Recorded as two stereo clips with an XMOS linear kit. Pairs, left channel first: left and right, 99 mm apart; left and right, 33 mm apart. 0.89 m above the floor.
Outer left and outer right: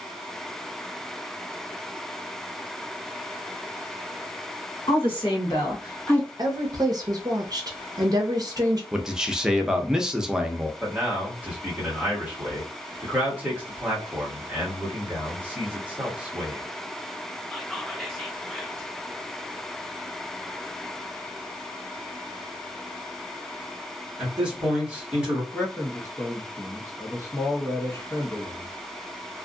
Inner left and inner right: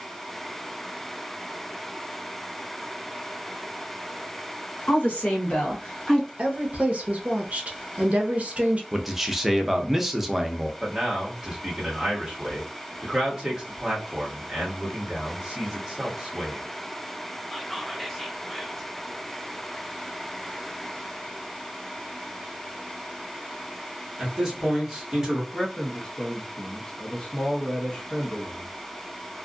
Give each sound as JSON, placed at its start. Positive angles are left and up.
{"t": 4.9, "sound": "a woman speaking", "side_deg": 60, "distance_m": 1.6}
{"t": 6.4, "sound": "a woman speaking", "side_deg": -40, "distance_m": 0.8}
{"t": 8.9, "sound": "a man speaking", "side_deg": -5, "distance_m": 0.5}
{"t": 10.8, "sound": "a man speaking", "side_deg": -15, "distance_m": 1.3}
{"t": 17.5, "sound": "whispering", "side_deg": 5, "distance_m": 0.8}
{"t": 24.2, "sound": "a man speaking", "side_deg": -10, "distance_m": 1.4}
{"t": 25.5, "sound": "a man speaking", "side_deg": 25, "distance_m": 0.9}